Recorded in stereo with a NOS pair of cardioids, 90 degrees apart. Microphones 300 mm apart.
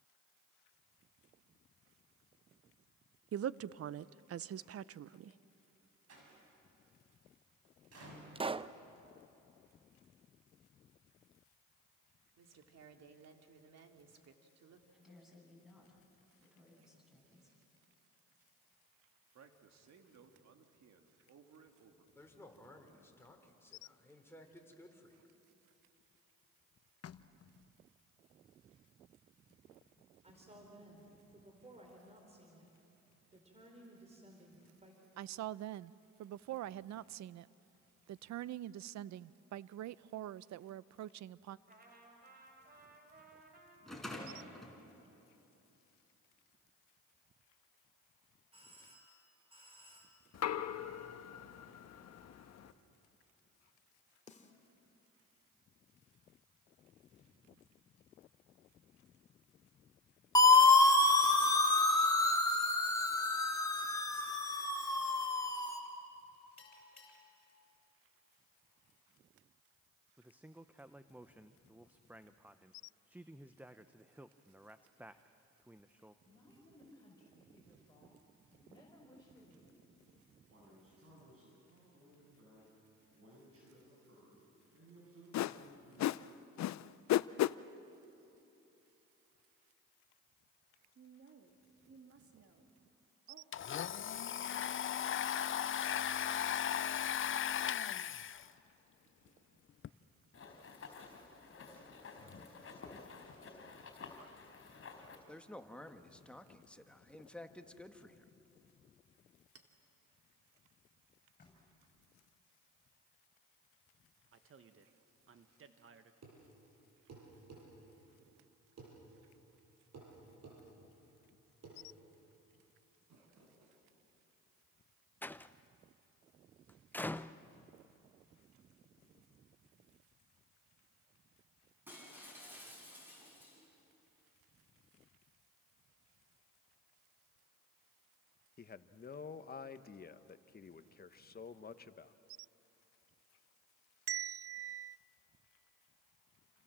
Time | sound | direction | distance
3.3 | a woman speaking | 50° right | 0.7 m
6.1 | a door slam | 55° right | 7 m
8.3 | a pop | 20° right | 0.7 m
12.4 | a woman speaking | 60° right | 2.5 m
14.9 | a woman speaking | straight ahead | 9.5 m
19.4 | a man speaking | 65° right | 2.5 m
22.1 | a man speaking | 10° left | 4.5 m
27.0 | knocking | 55° left | 1.0 m
30.2 | a woman speaking | 20° right | 4.5 m
35.2 | a woman speaking | 70° right | 0.6 m
41.7 | a trumpet | 30° right | 5 m
43.9 | a rattle | straight ahead | 5 m
48.5 | a doorbell | 20° right | 6 m
50.3 | knocking | 60° left | 1.2 m
54.3 | a snare drum | 25° left | 2.5 m
60.4 | a siren | 10° left | 4 m
66.6 | a bell | 30° left | 6.5 m
70.2 | a man speaking | 5° right | 0.8 m
76.2 | a woman speaking | 15° left | 5.5 m
80.5 | a man speaking | 50° right | 10 m
85.3 | a whoosh | 65° left | 0.6 m
91.0 | a woman speaking | 50° right | 2.5 m
93.5 | a blender | 45° left | 0.6 m
100.3 | running footsteps | 45° left | 4.5 m
105.3 | a man speaking | 5° left | 1.6 m
109.5 | a clink | 50° right | 2.5 m
111.4 | knocking | 30° left | 7.5 m
114.3 | a man speaking | 45° right | 1.5 m
116.2 | a thud | 60° right | 9.5 m
123.0 | crumpling | 60° right | 6 m
125.2 | a door slam | 5° left | 0.7 m
131.9 | breaking glass | 5° right | 8 m
138.6 | a man speaking | 30° left | 1.2 m
144.1 | a bell | 50° right | 0.6 m